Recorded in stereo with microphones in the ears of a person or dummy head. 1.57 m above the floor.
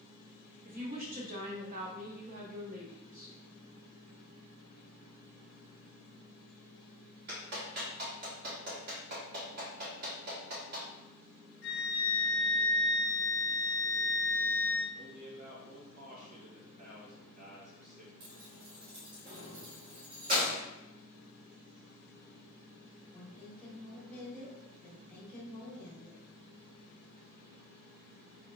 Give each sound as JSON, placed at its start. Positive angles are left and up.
{"t": 0.7, "sound": "a woman speaking", "side_deg": -40, "distance_m": 0.8}
{"t": 7.3, "sound": "a clap", "side_deg": -55, "distance_m": 1.8}
{"t": 11.6, "sound": "a flute", "side_deg": 65, "distance_m": 1.0}
{"t": 14.9, "sound": "a man speaking", "side_deg": -45, "distance_m": 1.2}
{"t": 18.2, "sound": "keys jangling", "side_deg": -45, "distance_m": 1.4}
{"t": 23.1, "sound": "a woman speaking", "side_deg": 10, "distance_m": 1.6}